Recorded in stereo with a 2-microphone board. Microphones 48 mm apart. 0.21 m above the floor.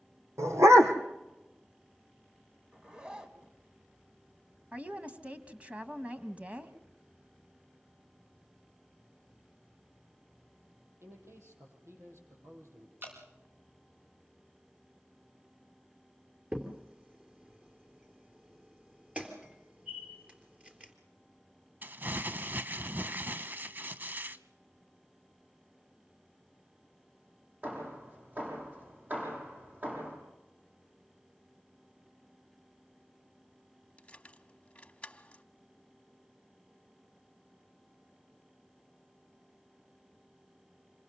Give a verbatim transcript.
Are you in a state to travel night and day? In the case of leaders proposing.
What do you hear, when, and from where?
0.4 s a dog barking: 80° right, 3 m
2.7 s a zipper: 15° right (ahead or behind), 2 m
4.7 s a woman speaking: 30° right (ahead or behind), 1.5 m
11.0 s a man speaking: 70° right (ahead or behind), 8 m
13.0 s dripping: 50° right (ahead or behind), 7 m
16.5 s a crack: 25° right (ahead or behind), 3.5 m
21.8 s crumpling: 40° right (ahead or behind), 0.8 m
27.6 s hammering: 40° right (ahead or behind), 8.5 m
34.0 s keys jangling: 25° left (ahead or behind), 0.8 m